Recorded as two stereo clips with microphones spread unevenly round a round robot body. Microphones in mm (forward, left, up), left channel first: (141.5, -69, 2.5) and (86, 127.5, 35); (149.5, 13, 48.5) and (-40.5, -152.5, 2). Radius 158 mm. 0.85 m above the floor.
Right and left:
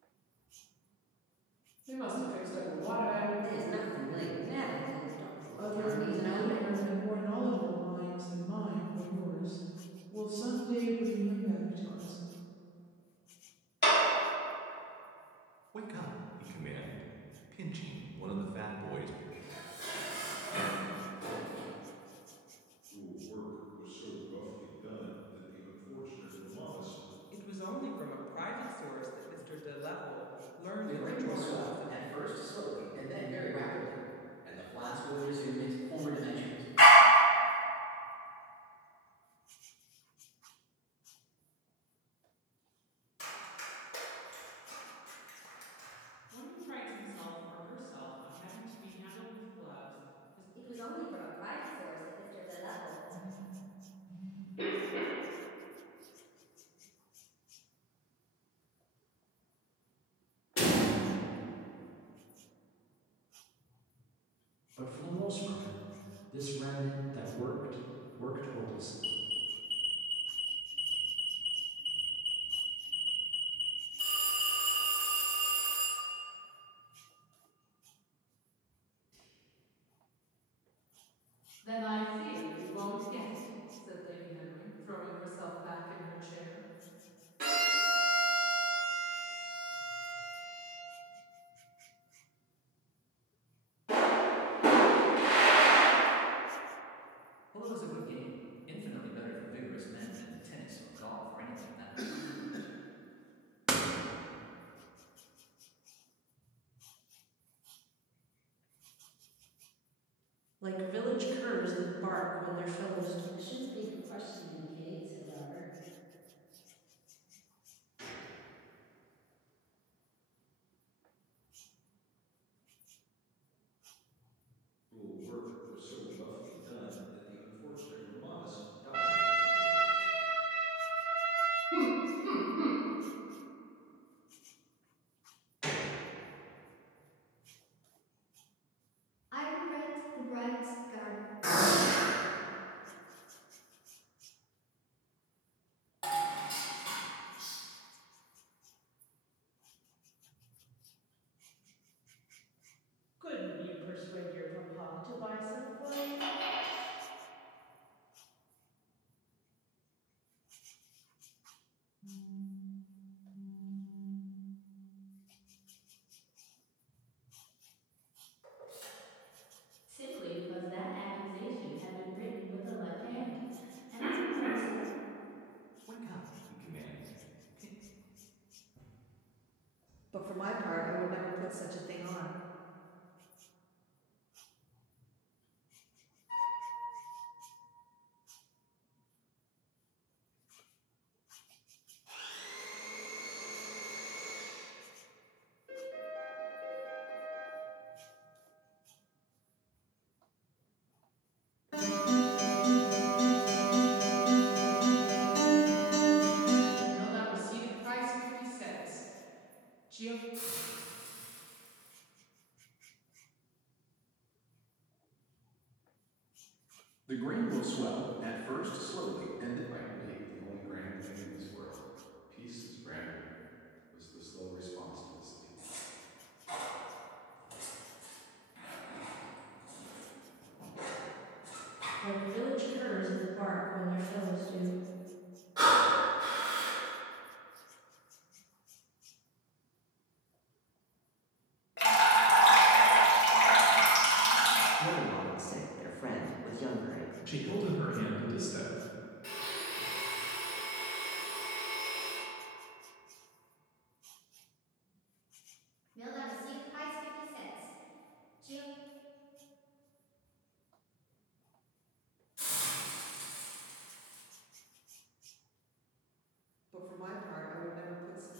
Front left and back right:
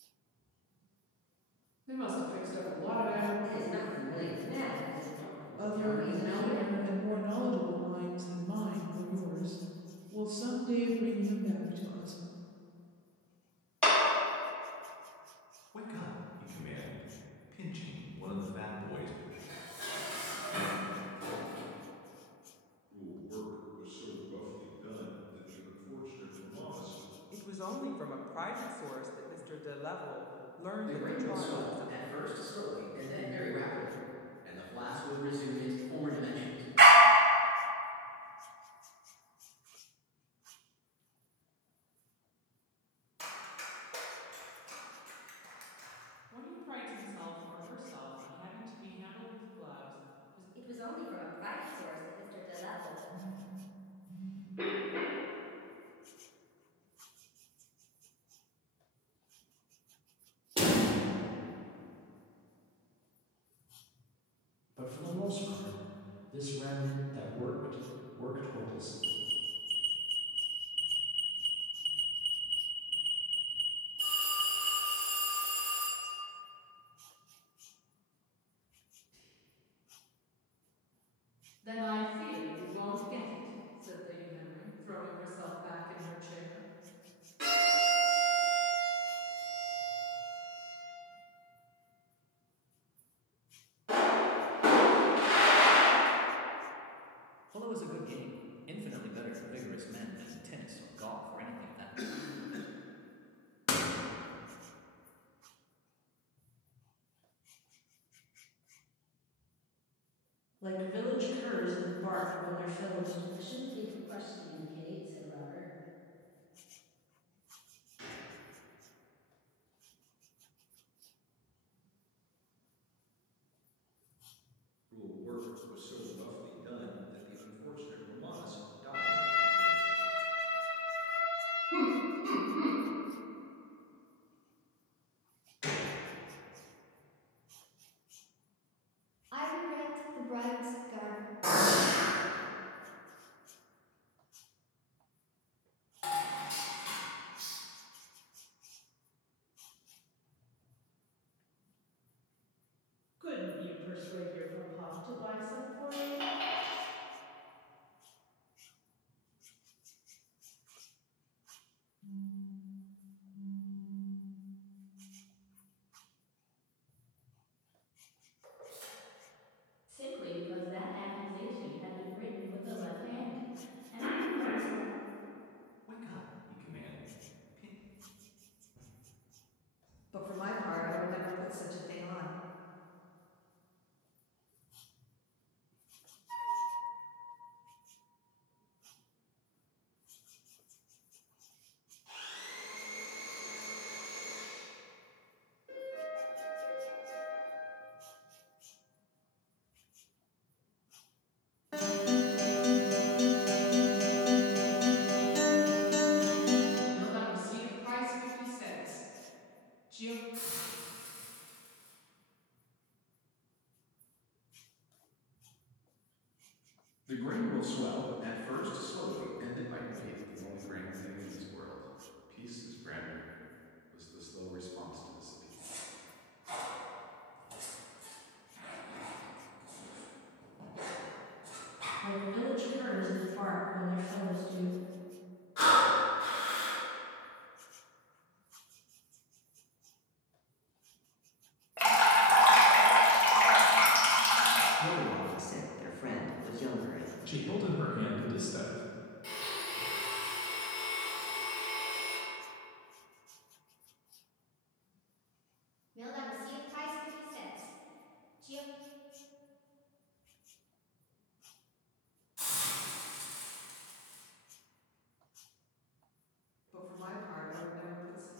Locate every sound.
1.9 s a woman speaking: 165° right, 1.1 m
3.4 s a man speaking: 100° left, 0.5 m
5.6 s a woman speaking: 140° right, 0.5 m
13.8 s a clap: 50° right, 1.4 m
15.7 s a man speaking: 75° left, 0.7 m
19.3 s dishes clattering: 125° right, 1.6 m
22.9 s a man speaking: 120° right, 1.7 m
27.3 s a woman speaking: 45° right, 0.5 m
30.9 s a man speaking: 155° right, 1.3 m
36.8 s a dog barking: 85° right, 0.6 m
43.2 s running footsteps: 70° right, 1.9 m; by 46.1 s 130° right, 0.8 m
46.3 s a woman speaking: 70° right, 1.1 m
50.5 s a woman speaking: 135° right, 0.7 m
53.1 s a phone buzzing: 170° right, 0.7 m
54.6 s a cough: 75° right, 0.9 m
60.6 s a door slam: 70° right, 0.9 m
64.8 s a man speaking: 165° left, 1.4 m
69.0 s an alarm: 145° right, 0.6 m
74.0 s a phone ringing: 145° left, 0.8 m
79.1 s whispering: 165° left, 1.8 m
81.6 s a woman speaking: 90° right, 1.5 m
87.4 s a violin: 170° left, 0.7 m
93.9 s a pop: 105° right, 1.7 m
97.5 s a man speaking: 90° right, 0.6 m
102.0 s a cough: 10° right, 0.7 m
103.7 s a door slam: 15° left, 0.6 m
110.6 s a woman speaking: 110° left, 0.6 m
113.3 s a woman speaking: 170° right, 2.0 m
118.0 s a gunshot: 170° left, 0.5 m
124.9 s a man speaking: 135° right, 0.7 m
128.9 s a trumpet: 40° left, 0.9 m
131.7 s laughter: 150° left, 1.9 m
135.6 s a gunshot: straight ahead, 0.7 m
139.3 s a woman speaking: 75° right, 0.9 m
141.4 s a gunshot: 70° right, 1.4 m
146.0 s dishes clattering: 5° right, 1.0 m
147.4 s a hiss: 120° right, 0.5 m
153.2 s a woman speaking: straight behind, 1.5 m
155.9 s a dropped coin: 125° right, 1.6 m
162.0 s a phone buzzing: 15° left, 0.8 m
168.4 s keys jangling: 115° right, 1.2 m
169.9 s a woman speaking: 145° left, 1.1 m
174.0 s a cough: 150° left, 1.3 m
175.9 s a man speaking: 40° left, 0.8 m
177.8 s a whoosh: 155° right, 0.7 m
180.1 s a woman speaking: 50° left, 0.5 m
186.3 s a flute: 60° right, 1.7 m
192.1 s a blender: 160° right, 1.8 m
195.7 s a piano: 150° left, 0.6 m
201.7 s a guitar: 50° right, 0.9 m
206.9 s a woman speaking: 40° left, 1.2 m
210.3 s a hiss: 50° right, 2.0 m
217.1 s a man speaking: straight ahead, 1.2 m
219.7 s a man speaking: 140° right, 0.8 m
225.6 s a zipper: 80° right, 0.7 m
232.0 s a woman speaking: 175° right, 1.4 m
235.6 s breathing: 30° left, 1.1 m
241.8 s dripping: 45° right, 1.0 m
244.8 s a man speaking: 10° right, 0.8 m
247.3 s a man speaking: 35° right, 0.9 m
249.2 s a blender: 35° right, 1.4 m
255.9 s a woman speaking: 160° right, 1.7 m
262.4 s a hiss: 45° right, 1.3 m
266.7 s a woman speaking: 40° left, 0.9 m